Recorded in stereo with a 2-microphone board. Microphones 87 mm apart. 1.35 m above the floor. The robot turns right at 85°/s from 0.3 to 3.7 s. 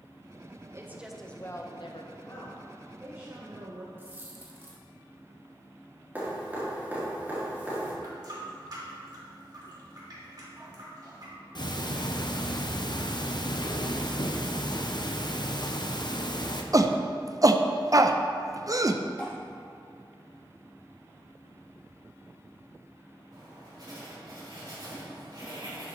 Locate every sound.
0.7 s a woman speaking: 35° right, 1.1 m; by 2.2 s 85° left, 1.1 m
2.3 s a woman speaking: 125° left, 1.2 m; by 3.9 s 110° right, 1.2 m
4.0 s a dropped coin: 25° right (ahead or behind), 1.9 m
6.2 s dripping: 20° right (ahead or behind), 3.5 m
8.0 s a running tap: 50° right (ahead or behind), 3 m
11.6 s ticking: 55° left (ahead or behind), 0.7 m
16.7 s a shout: 40° right (ahead or behind), 0.5 m
19.2 s dripping: 15° left (ahead or behind), 3 m
23.3 s writing: 55° right (ahead or behind), 3.5 m